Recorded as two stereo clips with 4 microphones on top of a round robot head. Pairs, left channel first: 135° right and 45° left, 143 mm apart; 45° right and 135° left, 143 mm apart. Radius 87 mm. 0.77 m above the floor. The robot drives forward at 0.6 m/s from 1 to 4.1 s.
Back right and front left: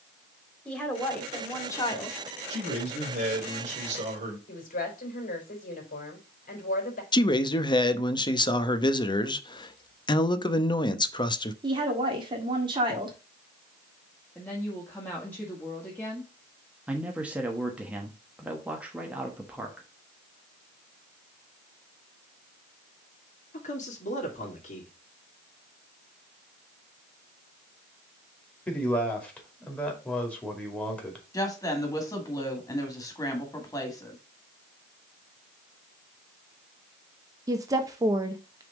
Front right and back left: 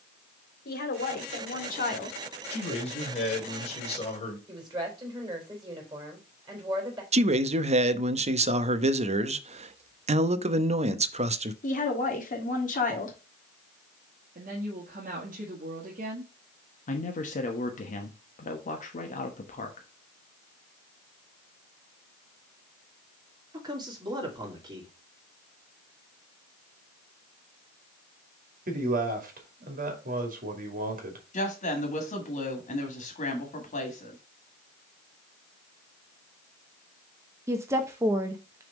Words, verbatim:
He had a wife and one child. She raised her head when she saw her. He was dressed in her nurse's uniform and wore the... She raised her head when she saw her visitors, and a look of annoyance crossed her... He had a wife and one child. And then you will come out into the world again? I never said a word to him, but I walked right out of the park. How comes this blood upon the key? He laughed, and that was what he wanted. Just then the whistle blew, and there was a scramble for places. He stepped forward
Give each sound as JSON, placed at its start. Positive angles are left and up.
{"t": 0.7, "sound": "a woman speaking", "azimuth_deg": -50, "distance_m": 1.8}
{"t": 2.5, "sound": "a man speaking", "azimuth_deg": 0, "distance_m": 3.5}
{"t": 4.5, "sound": "a woman speaking", "azimuth_deg": -160, "distance_m": 3.5}
{"t": 7.1, "sound": "a man speaking", "azimuth_deg": 170, "distance_m": 0.7}
{"t": 11.6, "sound": "a woman speaking", "azimuth_deg": -15, "distance_m": 1.7}
{"t": 14.3, "sound": "a woman speaking", "azimuth_deg": 145, "distance_m": 1.7}
{"t": 16.9, "sound": "a man speaking", "azimuth_deg": -35, "distance_m": 1.2}
{"t": 23.5, "sound": "a man speaking", "azimuth_deg": -165, "distance_m": 2.5}
{"t": 28.7, "sound": "a man speaking", "azimuth_deg": 145, "distance_m": 2.5}
{"t": 31.3, "sound": "a woman speaking", "azimuth_deg": -65, "distance_m": 2.0}
{"t": 37.5, "sound": "a woman speaking", "azimuth_deg": 85, "distance_m": 0.8}